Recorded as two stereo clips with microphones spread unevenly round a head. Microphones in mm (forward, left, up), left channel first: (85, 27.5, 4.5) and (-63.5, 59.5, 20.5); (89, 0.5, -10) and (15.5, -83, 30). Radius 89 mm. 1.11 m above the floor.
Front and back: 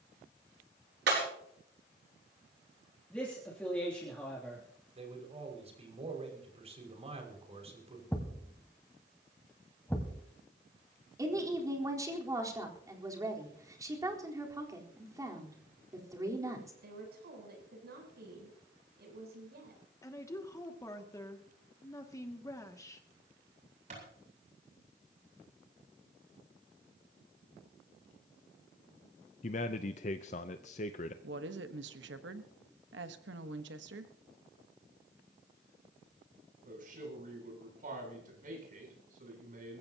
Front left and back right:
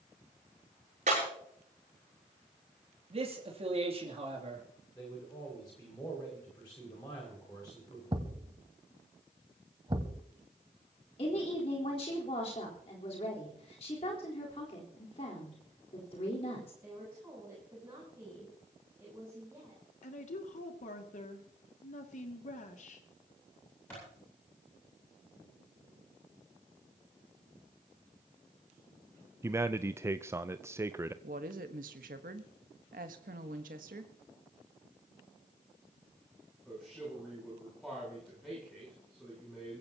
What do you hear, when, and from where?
1.1 s breaking glass: 175° left, 8.5 m
3.1 s a man speaking: 95° right, 3 m
5.0 s a man speaking: 120° left, 5.5 m
8.1 s a thud: 95° right, 1.7 m
11.2 s a woman speaking: 100° left, 4 m
16.8 s a woman speaking: 150° left, 8.5 m
20.0 s a woman speaking: 55° left, 2 m
23.9 s a clap: 130° left, 8 m
29.4 s a man speaking: 55° right, 0.6 m
31.2 s a woman speaking: 165° right, 1.2 m
36.6 s a man speaking: 135° left, 8 m